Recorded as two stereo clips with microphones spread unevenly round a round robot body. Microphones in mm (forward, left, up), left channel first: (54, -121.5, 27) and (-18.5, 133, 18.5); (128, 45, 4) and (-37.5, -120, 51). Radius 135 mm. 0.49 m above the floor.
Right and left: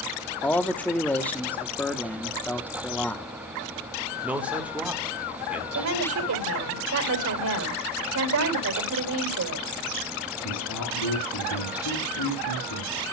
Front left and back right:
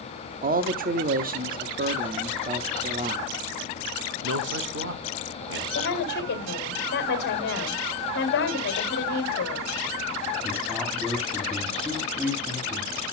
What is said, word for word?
All the tribulations of Birdland felt the last. No such blush. We'll have a chicken here. Not much I know. Sounds on has a head of name to it.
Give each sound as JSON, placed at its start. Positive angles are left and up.
{"t": 0.4, "sound": "a man speaking", "azimuth_deg": -155, "distance_m": 1.0}
{"t": 4.2, "sound": "a man speaking", "azimuth_deg": -170, "distance_m": 1.4}
{"t": 5.7, "sound": "a woman speaking", "azimuth_deg": 80, "distance_m": 2.5}
{"t": 10.4, "sound": "a man speaking", "azimuth_deg": -50, "distance_m": 6.0}